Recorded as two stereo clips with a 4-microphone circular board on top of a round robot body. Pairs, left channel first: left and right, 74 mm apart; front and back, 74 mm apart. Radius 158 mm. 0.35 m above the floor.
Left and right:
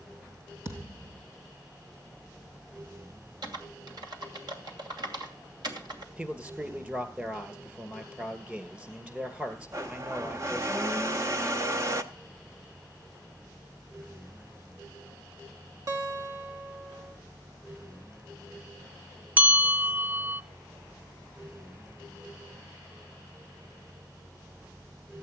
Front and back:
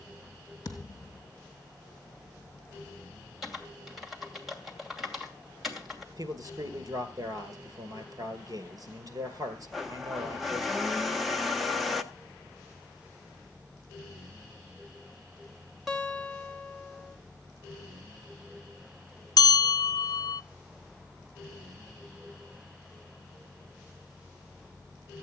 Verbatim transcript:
People discreetly drop their eyes before my proud gaze, and into their hearts I know I push.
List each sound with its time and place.
0.7 s a thud: 45° right, 2.5 m
3.4 s typing on a keyboard: 95° right, 2.5 m
6.2 s a man speaking: 160° right, 2.5 m
9.7 s a blender: 95° right, 1.5 m
15.9 s a guitar: 95° right, 2.5 m
19.4 s a bell: 20° right, 0.5 m